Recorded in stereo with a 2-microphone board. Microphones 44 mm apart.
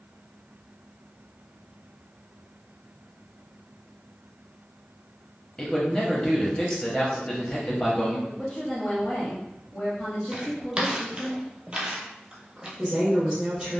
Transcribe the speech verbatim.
It would never do to fix the doubts that the detective by going. Butcher then went away, whereupon the gypsy pulled his speaker. His anger was now turned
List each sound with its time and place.
5.6 s a man speaking: 20° left (ahead or behind), 0.8 m
8.3 s a woman speaking: 15° left (ahead or behind), 1.1 m
10.3 s footsteps: 20° right (ahead or behind), 0.9 m; by 12.7 s 15° right (ahead or behind), 0.9 m
12.8 s a woman speaking: 20° right (ahead or behind), 1.1 m